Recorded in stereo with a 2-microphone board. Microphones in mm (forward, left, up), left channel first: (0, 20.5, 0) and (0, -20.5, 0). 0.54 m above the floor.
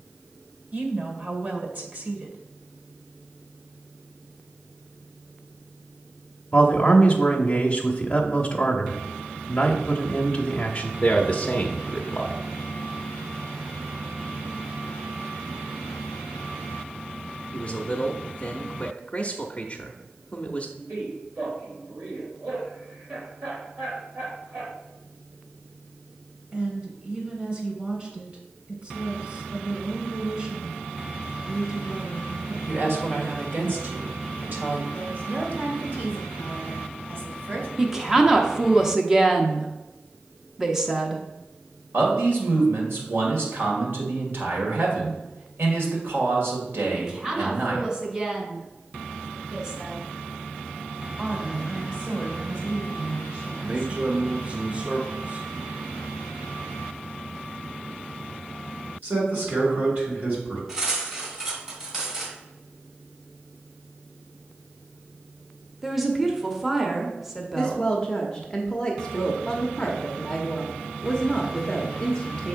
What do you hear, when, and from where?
0.7 s a woman speaking: 50° right (ahead or behind), 1.7 m
6.5 s a man speaking: 30° left (ahead or behind), 0.8 m
11.0 s a man speaking: 25° left (ahead or behind), 0.7 m
17.5 s a man speaking: 30° left (ahead or behind), 0.7 m
20.8 s a man speaking: 60° right (ahead or behind), 3 m
26.5 s a woman speaking: 30° right (ahead or behind), 2.0 m
32.6 s a woman speaking: 55° right (ahead or behind), 1.7 m
34.9 s a woman speaking: 55° right (ahead or behind), 2.0 m
37.8 s a woman speaking: 15° right (ahead or behind), 0.8 m
41.9 s a man speaking: 65° right (ahead or behind), 2 m
46.9 s a woman speaking: 20° right (ahead or behind), 2.5 m
51.2 s a woman speaking: 35° right (ahead or behind), 2.5 m
53.6 s a man speaking: 30° right (ahead or behind), 1.0 m
59.0 s a man speaking: 60° right (ahead or behind), 2.5 m
60.7 s cutlery clinking: 20° right (ahead or behind), 1.8 m
65.8 s a woman speaking: 5° right (ahead or behind), 0.9 m
67.5 s a woman speaking: 15° left (ahead or behind), 0.9 m